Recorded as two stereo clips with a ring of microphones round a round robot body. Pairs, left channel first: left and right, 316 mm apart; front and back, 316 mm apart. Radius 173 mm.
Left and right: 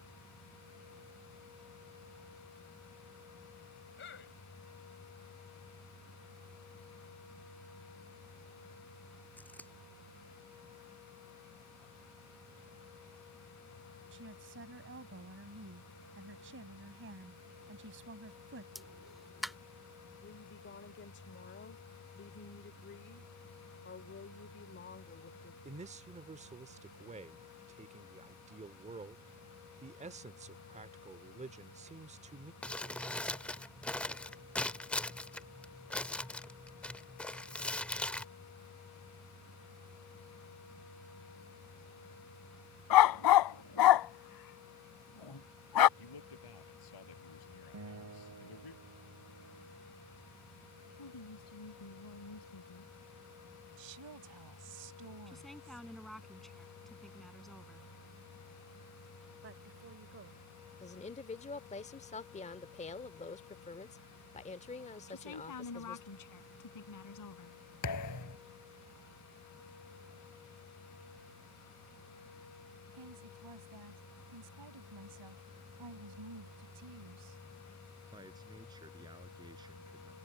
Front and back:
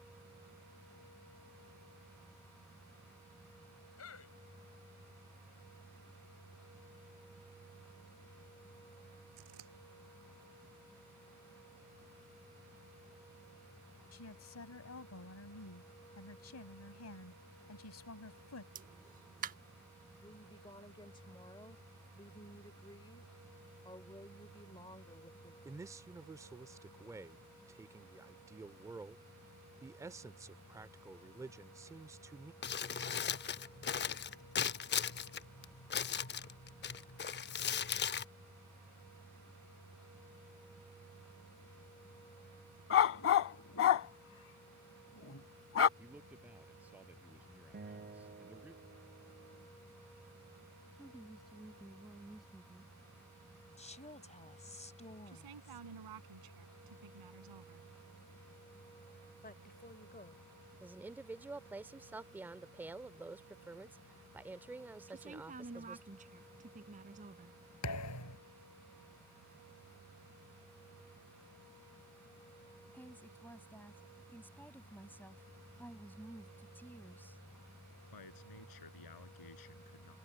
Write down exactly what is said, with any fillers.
She had set her elbow on her knee and her chin in her hand, and she swung her foot. Will you be gone again tomorrow, leaving me to grieve? Or will you be longer with your... In this universalistic way, taking the ideal world, the essence of practical religion seems to me... She'll tell us stories. She sank down in a rocking chair to think matters over. But before you go, does an individual place himself beyond the pale of those preferments by entering on such an office as was... She sank down in a rocking chair to think matters over. As it was that, in spite of myself, I was moved to tears. By its nature, the allegation could not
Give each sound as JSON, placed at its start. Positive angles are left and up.
{"t": 4.0, "sound": "a man speaking", "azimuth_deg": 40}
{"t": 9.4, "sound": "scissors", "azimuth_deg": 175}
{"t": 14.1, "sound": "a woman speaking", "azimuth_deg": -35}
{"t": 18.8, "sound": "a pop", "azimuth_deg": 180}
{"t": 20.2, "sound": "a woman speaking", "azimuth_deg": 65}
{"t": 25.6, "sound": "a man speaking", "azimuth_deg": -115}
{"t": 32.6, "sound": "crumpling", "azimuth_deg": 5}
{"t": 42.9, "sound": "a dog barking", "azimuth_deg": 55}
{"t": 46.0, "sound": "a man speaking", "azimuth_deg": 95}
{"t": 47.7, "sound": "a guitar", "azimuth_deg": -120}
{"t": 50.9, "sound": "a woman speaking", "azimuth_deg": 90}
{"t": 53.8, "sound": "a woman speaking", "azimuth_deg": -65}
{"t": 55.3, "sound": "a woman speaking", "azimuth_deg": 180}
{"t": 59.4, "sound": "a woman speaking", "azimuth_deg": -55}
{"t": 60.8, "sound": "a woman speaking", "azimuth_deg": 105}
{"t": 65.1, "sound": "a woman speaking", "azimuth_deg": 110}
{"t": 67.8, "sound": "a thud", "azimuth_deg": 50}
{"t": 72.9, "sound": "a woman speaking", "azimuth_deg": -85}
{"t": 78.1, "sound": "a man speaking", "azimuth_deg": -10}